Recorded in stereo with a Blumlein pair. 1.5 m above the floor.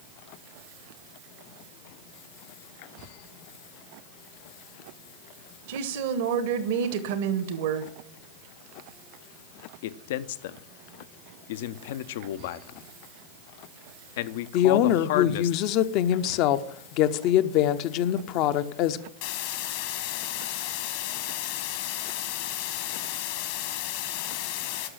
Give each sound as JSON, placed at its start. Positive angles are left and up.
{"t": 5.7, "sound": "a woman speaking", "azimuth_deg": -50, "distance_m": 1.1}
{"t": 9.8, "sound": "a man speaking", "azimuth_deg": 55, "distance_m": 0.6}
{"t": 14.5, "sound": "a woman speaking", "azimuth_deg": 40, "distance_m": 0.7}
{"t": 19.2, "sound": "a hiss", "azimuth_deg": 50, "distance_m": 1.4}